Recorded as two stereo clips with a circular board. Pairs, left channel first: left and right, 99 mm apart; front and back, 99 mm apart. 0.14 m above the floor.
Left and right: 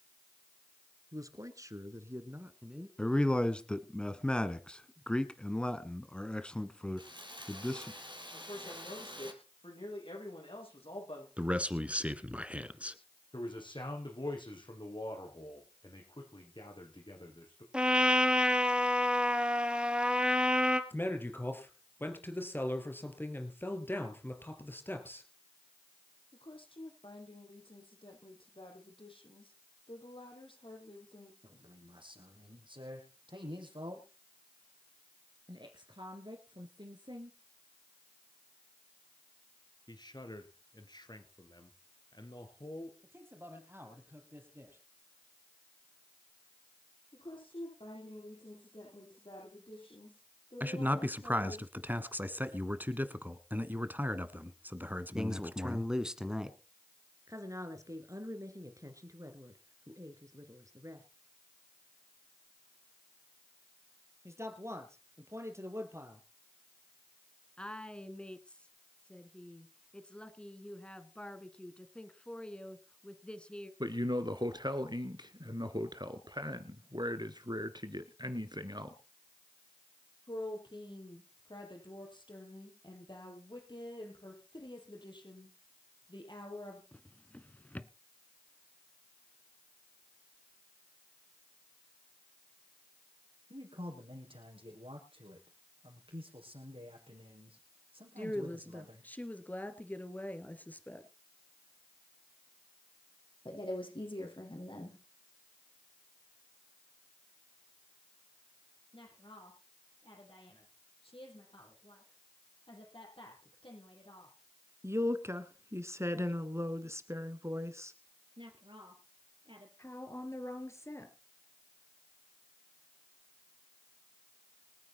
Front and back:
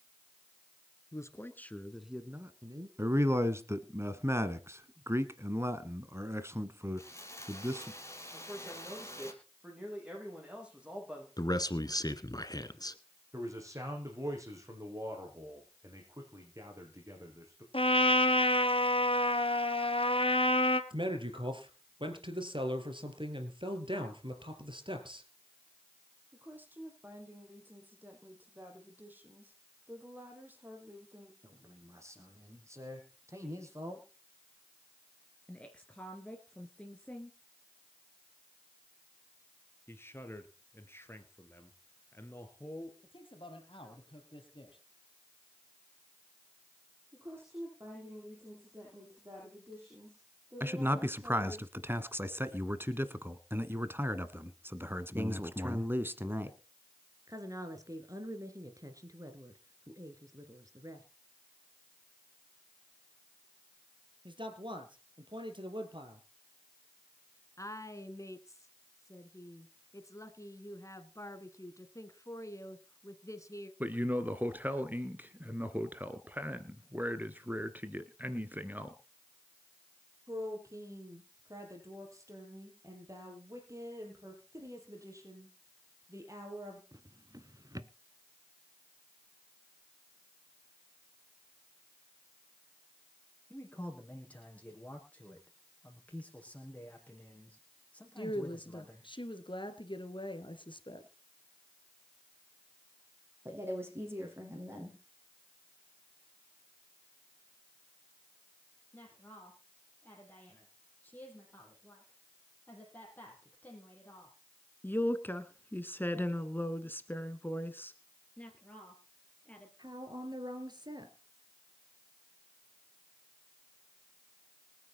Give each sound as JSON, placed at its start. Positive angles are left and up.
{"t": 1.1, "sound": "a man speaking", "azimuth_deg": -50, "distance_m": 1.8}
{"t": 3.0, "sound": "a man speaking", "azimuth_deg": 160, "distance_m": 1.3}
{"t": 7.0, "sound": "sawing", "azimuth_deg": -60, "distance_m": 3.0}
{"t": 8.3, "sound": "a man speaking", "azimuth_deg": 100, "distance_m": 8.5}
{"t": 11.4, "sound": "a man speaking", "azimuth_deg": -20, "distance_m": 1.5}
{"t": 13.3, "sound": "a man speaking", "azimuth_deg": 120, "distance_m": 6.5}
{"t": 17.7, "sound": "a trumpet", "azimuth_deg": -10, "distance_m": 1.4}
{"t": 20.9, "sound": "a man speaking", "azimuth_deg": 155, "distance_m": 3.5}
{"t": 26.3, "sound": "a woman speaking", "azimuth_deg": 110, "distance_m": 5.5}
{"t": 31.4, "sound": "a man speaking", "azimuth_deg": -120, "distance_m": 6.0}
{"t": 35.5, "sound": "a woman speaking", "azimuth_deg": -75, "distance_m": 2.0}
{"t": 39.9, "sound": "a man speaking", "azimuth_deg": 60, "distance_m": 3.0}
{"t": 43.0, "sound": "a man speaking", "azimuth_deg": -25, "distance_m": 4.5}
{"t": 47.1, "sound": "a woman speaking", "azimuth_deg": 115, "distance_m": 9.5}
{"t": 50.6, "sound": "a man speaking", "azimuth_deg": -140, "distance_m": 1.1}
{"t": 55.1, "sound": "a man speaking", "azimuth_deg": -160, "distance_m": 1.3}
{"t": 57.3, "sound": "a woman speaking", "azimuth_deg": -135, "distance_m": 2.5}
{"t": 64.2, "sound": "a man speaking", "azimuth_deg": -150, "distance_m": 3.0}
{"t": 67.6, "sound": "a woman speaking", "azimuth_deg": 20, "distance_m": 1.7}
{"t": 73.8, "sound": "a man speaking", "azimuth_deg": -110, "distance_m": 1.6}
{"t": 80.3, "sound": "a woman speaking", "azimuth_deg": 125, "distance_m": 5.0}
{"t": 86.9, "sound": "a drawer", "azimuth_deg": 155, "distance_m": 0.8}
{"t": 93.5, "sound": "a man speaking", "azimuth_deg": -75, "distance_m": 6.0}
{"t": 98.2, "sound": "a woman speaking", "azimuth_deg": 20, "distance_m": 2.5}
{"t": 103.5, "sound": "a woman speaking", "azimuth_deg": 115, "distance_m": 7.0}
{"t": 108.9, "sound": "a woman speaking", "azimuth_deg": 70, "distance_m": 6.0}
{"t": 114.8, "sound": "a woman speaking", "azimuth_deg": -55, "distance_m": 1.6}
{"t": 118.4, "sound": "a woman speaking", "azimuth_deg": -75, "distance_m": 3.5}
{"t": 119.8, "sound": "a woman speaking", "azimuth_deg": 145, "distance_m": 3.0}